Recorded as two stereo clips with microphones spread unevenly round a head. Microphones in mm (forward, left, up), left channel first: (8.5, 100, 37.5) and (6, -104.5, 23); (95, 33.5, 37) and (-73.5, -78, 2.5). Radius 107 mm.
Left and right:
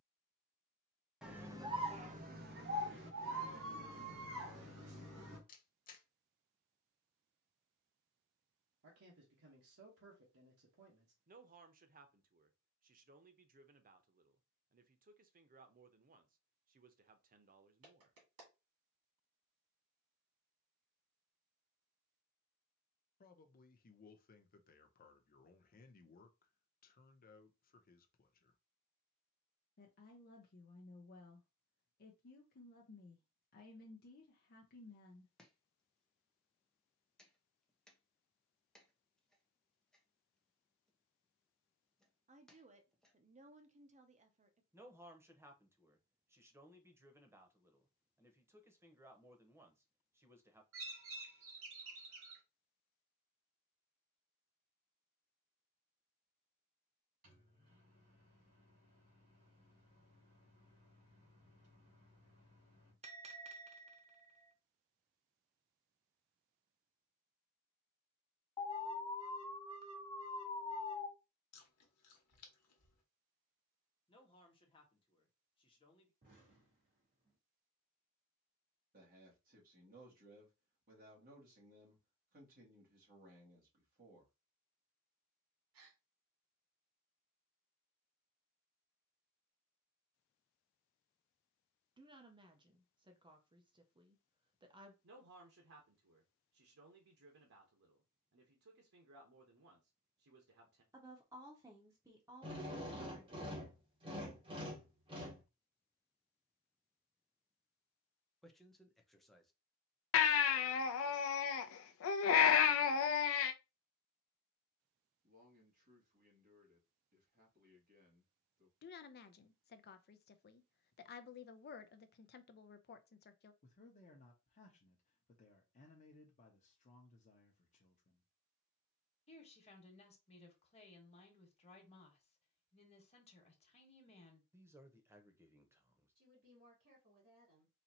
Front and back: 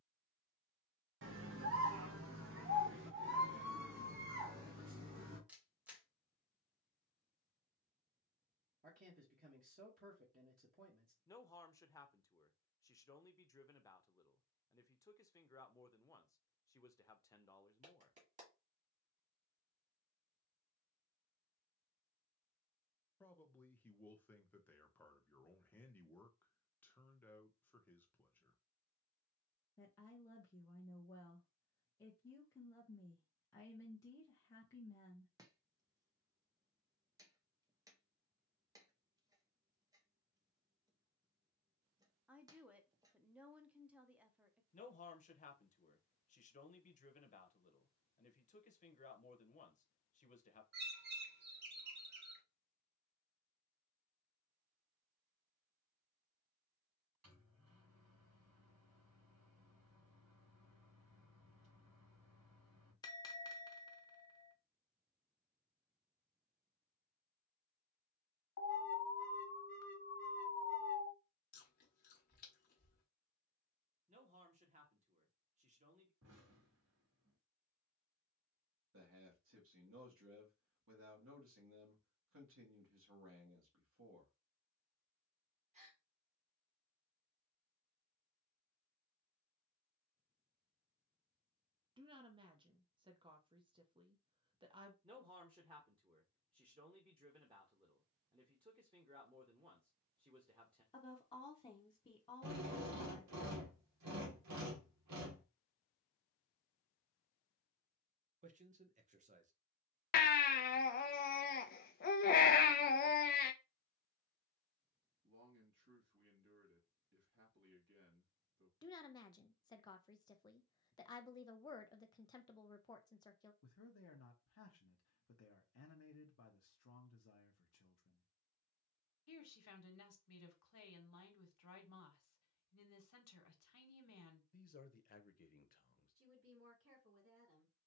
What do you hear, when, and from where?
1.2 s a scream: 175° right, 1.0 m; by 5.4 s 100° right, 2.5 m
5.5 s a camera shutter: 135° left, 0.8 m
8.8 s a man speaking: 100° right, 1.1 m
11.3 s a man speaking: 45° right, 0.7 m
17.8 s a clap: 90° right, 1.9 m
23.2 s a man speaking: 120° left, 0.6 m
29.8 s a woman speaking: 115° left, 0.7 m
35.4 s chopping: straight behind, 0.8 m
42.3 s a woman speaking: 80° right, 0.8 m
44.7 s a man speaking: 20° right, 0.9 m
50.7 s a bird: 110° right, 1.0 m
57.2 s a microwave: 150° right, 2.5 m
63.0 s a bell: 40° right, 0.8 m
68.6 s an alarm: 30° left, 1.7 m
71.5 s chewing: 80° left, 1.1 m
74.1 s a man speaking: 155° left, 1.3 m
76.2 s an explosion: 140° right, 2.5 m
78.9 s a man speaking: 140° right, 2.0 m
85.7 s a gasp: 90° right, 1.2 m
92.0 s a woman speaking: 130° right, 0.7 m
95.0 s a man speaking: 85° right, 1.0 m
100.9 s a woman speaking: 35° right, 0.8 m
102.4 s a drill: 160° right, 1.2 m
108.4 s a man speaking: straight behind, 0.6 m
110.1 s a baby crying: 85° left, 0.5 m
115.2 s a man speaking: 135° right, 1.8 m
118.8 s a woman speaking: 105° left, 0.6 m
123.6 s a man speaking: 35° left, 0.7 m
129.3 s a woman speaking: 30° left, 1.2 m
134.5 s a man speaking: 15° right, 0.8 m
136.2 s a woman speaking: 140° right, 3 m